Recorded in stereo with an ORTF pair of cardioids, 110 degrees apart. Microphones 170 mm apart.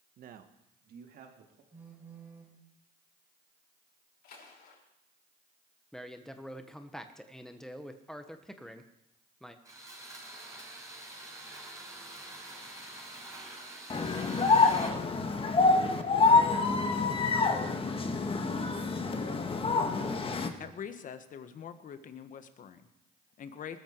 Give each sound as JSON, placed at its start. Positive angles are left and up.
{"t": 0.2, "sound": "a man speaking", "azimuth_deg": -60, "distance_m": 1.4}
{"t": 1.7, "sound": "a phone buzzing", "azimuth_deg": -10, "distance_m": 5.0}
{"t": 4.2, "sound": "a splash", "azimuth_deg": 60, "distance_m": 5.0}
{"t": 5.9, "sound": "a man speaking", "azimuth_deg": 5, "distance_m": 1.4}
{"t": 9.7, "sound": "sawing", "azimuth_deg": -20, "distance_m": 7.0}
{"t": 13.9, "sound": "a scream", "azimuth_deg": 35, "distance_m": 1.9}
{"t": 20.6, "sound": "a woman speaking", "azimuth_deg": 50, "distance_m": 1.6}